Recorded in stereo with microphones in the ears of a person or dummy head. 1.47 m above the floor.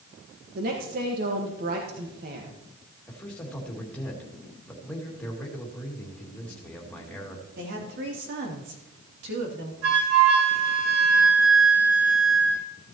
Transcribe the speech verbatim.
The next day dawned bright and fair. At first I thought they were dead, but later their regular breathing convinced me of my error. They had three sons. Two of them...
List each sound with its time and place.
0.6 s a woman speaking: 50° right (ahead or behind), 1.5 m
3.1 s a man speaking: 5° left (ahead or behind), 2.5 m
7.6 s a woman speaking: 60° right (ahead or behind), 3 m
9.8 s a flute: 85° right, 6 m